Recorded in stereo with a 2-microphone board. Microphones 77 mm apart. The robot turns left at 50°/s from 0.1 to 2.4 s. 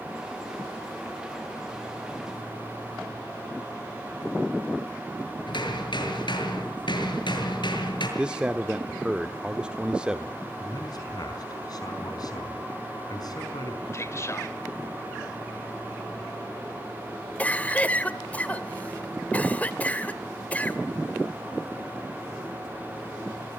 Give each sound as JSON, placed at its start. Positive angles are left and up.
{"t": 5.5, "sound": "hammering", "side_deg": 85, "distance_m": 6.5}
{"t": 8.2, "sound": "a man speaking", "side_deg": -15, "distance_m": 1.0}
{"t": 10.6, "sound": "a man speaking", "side_deg": 55, "distance_m": 5.0}
{"t": 13.9, "sound": "a man speaking", "side_deg": 35, "distance_m": 1.8}
{"t": 17.4, "sound": "a cough", "side_deg": 20, "distance_m": 1.9}